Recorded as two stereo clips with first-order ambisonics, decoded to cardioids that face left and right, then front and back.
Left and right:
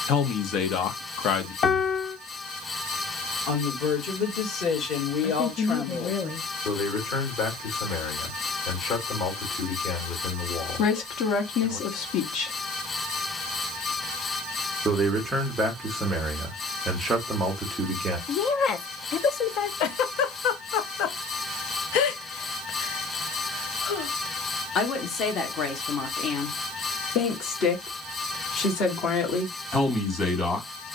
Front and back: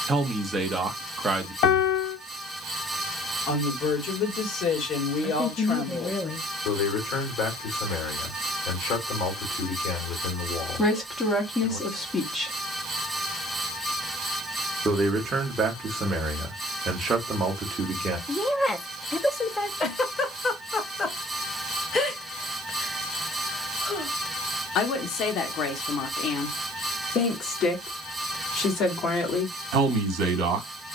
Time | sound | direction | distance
0.1 | a man speaking | 110° left | 0.9 m
1.6 | a piano | 35° left | 1.0 m
3.5 | a woman speaking | 40° left | 2 m
5.2 | a woman speaking | 65° left | 0.6 m
6.7 | a man speaking | 50° left | 2 m
10.8 | a woman speaking | 85° left | 1.5 m
14.8 | a man speaking | 140° right | 0.9 m
18.3 | a woman speaking | 85° left | 0.7 m
19.8 | a giggle | 75° left | 0.8 m
24.8 | a woman speaking | 40° left | 1.1 m
27.1 | a woman speaking | 55° left | 1.8 m
29.7 | a man speaking | 165° left | 1.3 m